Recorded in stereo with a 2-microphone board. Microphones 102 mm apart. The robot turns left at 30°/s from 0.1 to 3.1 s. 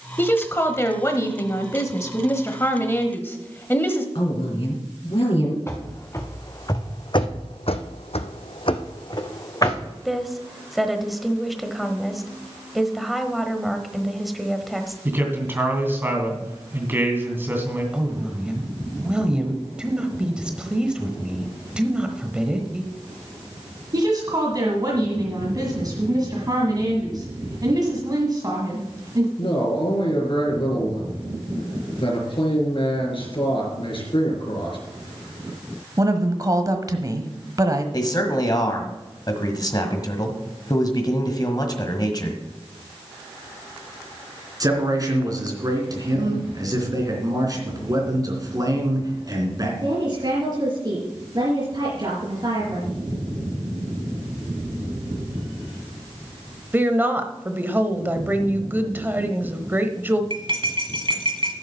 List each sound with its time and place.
0.2 s a woman speaking: 20° left (ahead or behind), 1.0 m
4.2 s a woman speaking: 65° left (ahead or behind), 3 m
5.7 s running footsteps: 25° left (ahead or behind), 2.0 m; by 9.8 s 35° left (ahead or behind), 1.6 m
10.1 s a woman speaking: centre (ahead or behind), 1.1 m
15.1 s a man speaking: 20° right (ahead or behind), 2.5 m
17.9 s a woman speaking: 10° right (ahead or behind), 1.0 m
23.9 s a woman speaking: 40° right (ahead or behind), 1.8 m
29.4 s a man speaking: 55° left (ahead or behind), 4 m
36.0 s a woman speaking: 35° right (ahead or behind), 1.2 m
37.9 s a man speaking: 40° left (ahead or behind), 1.4 m
44.6 s a man speaking: 35° right (ahead or behind), 3 m
49.8 s a woman speaking: 40° right (ahead or behind), 5 m
56.7 s a woman speaking: 20° right (ahead or behind), 0.9 m
60.3 s cutlery clinking: 55° right (ahead or behind), 1.3 m